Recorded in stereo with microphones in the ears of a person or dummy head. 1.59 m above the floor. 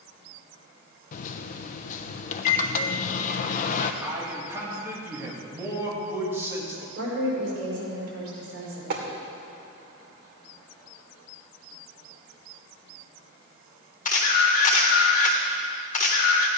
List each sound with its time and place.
1.1 s a microwave: 45° left (ahead or behind), 0.9 m
4.0 s a man speaking: 10° right (ahead or behind), 3 m
7.0 s a woman speaking: 85° right, 5 m
8.9 s tapping: 60° right (ahead or behind), 2 m
14.1 s a camera shutter: 45° left (ahead or behind), 1.5 m